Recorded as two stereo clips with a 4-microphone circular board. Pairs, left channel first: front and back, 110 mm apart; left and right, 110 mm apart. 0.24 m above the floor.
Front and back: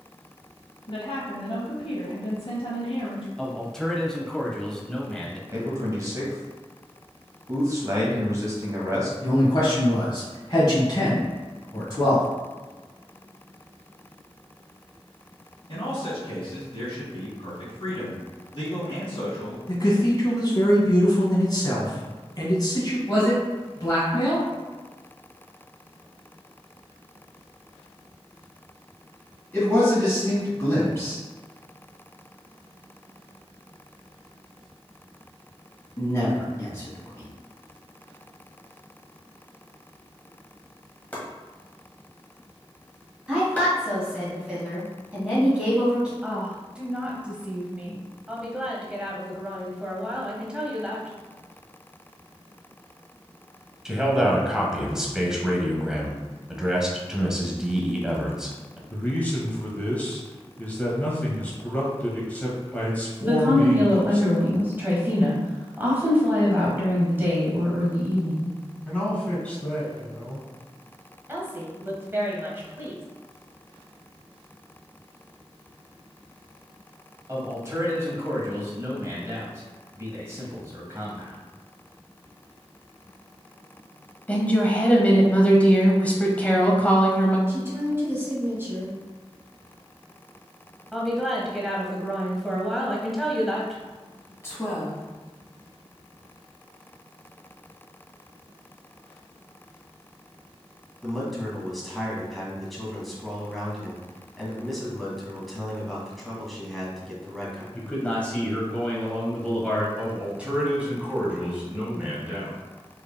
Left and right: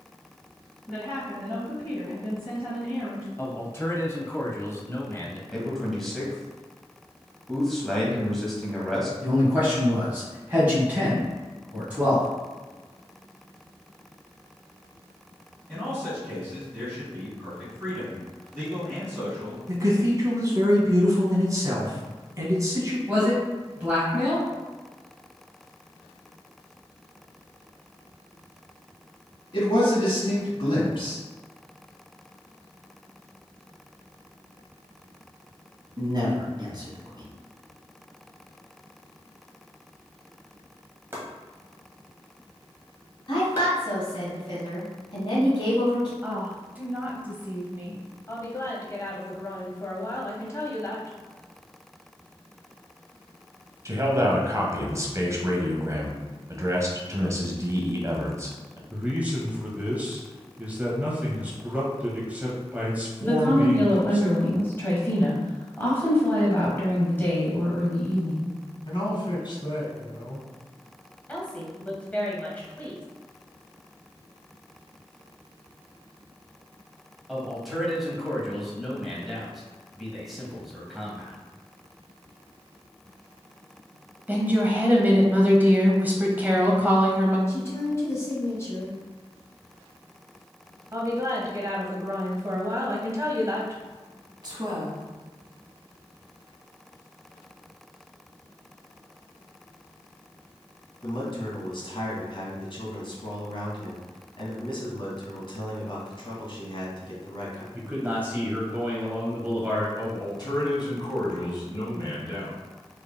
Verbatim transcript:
that happened, the note from Peter had been sent on an errand. Of alternatives and cordials, no man. April twenty-sixth. Booth slain in resisting arrest. The only question was, had you ten or twelve? In all such cases, there should be perfect freedom, legal and social. The cathedral was very beautiful in itself, and its situation. Was it blackmail? It was a distinct glimpse. Never, answered the Queen. I thought so, said Fiddler, and then he gave over. Oh, do not deceive me. I'll be glad to get out of the ground for a while, I can tell you that. She held out a copy of the space radiogram addressed to Missus D E Everts. The reason for this is that nothing is corrupted except by its forming. The common yellow underlings, Trifina, often fly about during the day or early evening. And I'll fix that, you know. Elsie looked very much pleased. Of alternatives and cordials, no man doubts, be they simples or compound. Bend your head a minute, mother dear, whispered Carol, calling her mother. She turned to the signature. I'll be glad to get out of the grind for a while, I can tell you that. Twelve. The Mud Turtle was tired of having the children sprawl around him, and of Missus Mud Turtle telling about the trouble she had to get the record. You could not see her going along the boulevard. Of alternatives and cordials, no man down.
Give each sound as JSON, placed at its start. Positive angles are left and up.
{"t": 0.9, "sound": "a woman speaking", "azimuth_deg": -5, "distance_m": 1.8}
{"t": 3.4, "sound": "a man speaking", "azimuth_deg": 80, "distance_m": 1.0}
{"t": 5.5, "sound": "a man speaking", "azimuth_deg": 175, "distance_m": 1.5}
{"t": 9.2, "sound": "a man speaking", "azimuth_deg": -25, "distance_m": 1.5}
{"t": 15.7, "sound": "a man speaking", "azimuth_deg": 5, "distance_m": 2.0}
{"t": 19.7, "sound": "a man speaking", "azimuth_deg": -40, "distance_m": 1.6}
{"t": 23.1, "sound": "a man speaking", "azimuth_deg": -25, "distance_m": 1.5}
{"t": 29.5, "sound": "a man speaking", "azimuth_deg": 65, "distance_m": 1.6}
{"t": 36.0, "sound": "a man speaking", "azimuth_deg": -55, "distance_m": 1.9}
{"t": 41.1, "sound": "chopping", "azimuth_deg": -50, "distance_m": 1.4}
{"t": 43.3, "sound": "a woman speaking", "azimuth_deg": 100, "distance_m": 1.4}
{"t": 46.2, "sound": "a woman speaking", "azimuth_deg": -120, "distance_m": 1.0}
{"t": 48.3, "sound": "a woman speaking", "azimuth_deg": 110, "distance_m": 1.2}
{"t": 53.9, "sound": "a man speaking", "azimuth_deg": -100, "distance_m": 1.0}
{"t": 58.9, "sound": "a man speaking", "azimuth_deg": -45, "distance_m": 1.3}
{"t": 63.2, "sound": "a woman speaking", "azimuth_deg": 135, "distance_m": 1.2}
{"t": 68.8, "sound": "a man speaking", "azimuth_deg": 70, "distance_m": 2.0}
{"t": 71.3, "sound": "a woman speaking", "azimuth_deg": 150, "distance_m": 1.3}
{"t": 77.3, "sound": "a man speaking", "azimuth_deg": -175, "distance_m": 1.5}
{"t": 84.3, "sound": "a woman speaking", "azimuth_deg": -50, "distance_m": 1.0}
{"t": 87.5, "sound": "a woman speaking", "azimuth_deg": 130, "distance_m": 1.4}
{"t": 90.9, "sound": "a woman speaking", "azimuth_deg": -90, "distance_m": 1.1}
{"t": 94.4, "sound": "a woman speaking", "azimuth_deg": -55, "distance_m": 1.9}
{"t": 101.0, "sound": "a man speaking", "azimuth_deg": 90, "distance_m": 1.6}
{"t": 107.7, "sound": "a man speaking", "azimuth_deg": -55, "distance_m": 0.9}
{"t": 110.0, "sound": "a man speaking", "azimuth_deg": 105, "distance_m": 1.9}